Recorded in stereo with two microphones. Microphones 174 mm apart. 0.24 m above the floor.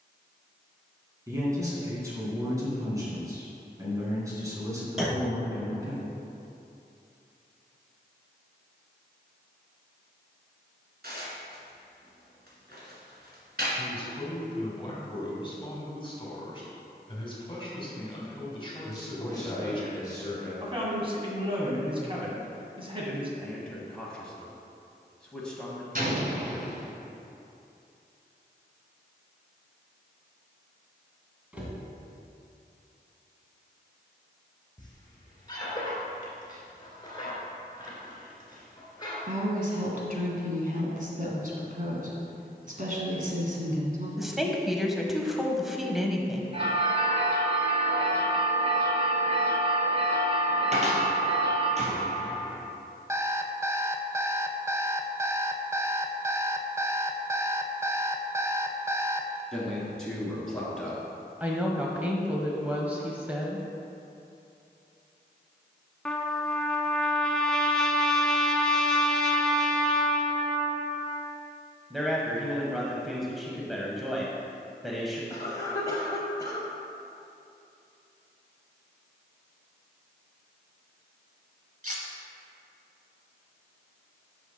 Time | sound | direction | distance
1.3 | a man speaking | 20° right (ahead or behind) | 2.5 m
5.0 | a clunk | 5° right (ahead or behind) | 1.9 m
11.0 | dishes clattering | 65° right (ahead or behind) | 2 m
13.8 | a man speaking | 30° left (ahead or behind) | 2.0 m
18.9 | a man speaking | 20° left (ahead or behind) | 2.0 m
20.6 | a man speaking | 30° right (ahead or behind) | 2 m
23.4 | a man speaking | 5° left (ahead or behind) | 1.3 m
25.9 | an explosion | 55° right (ahead or behind) | 2.0 m
31.5 | a cupboard door | 10° right (ahead or behind) | 2 m
34.8 | a squeak | 25° left (ahead or behind) | 2 m
39.3 | a woman speaking | 50° right (ahead or behind) | 2 m
44.2 | a woman speaking | centre (ahead or behind) | 1.0 m
46.5 | a bell | 35° right (ahead or behind) | 1.9 m
50.7 | a cupboard door | 40° right (ahead or behind) | 2.5 m
53.1 | an alarm clock | 15° right (ahead or behind) | 0.6 m
59.5 | a man speaking | 5° left (ahead or behind) | 2.5 m
61.4 | a woman speaking | 10° right (ahead or behind) | 1.0 m
66.0 | a trumpet | 5° left (ahead or behind) | 0.6 m
71.9 | a man speaking | centre (ahead or behind) | 1.0 m
75.3 | a cough | 20° left (ahead or behind) | 1.1 m
81.8 | cutlery clinking | 50° right (ahead or behind) | 1.1 m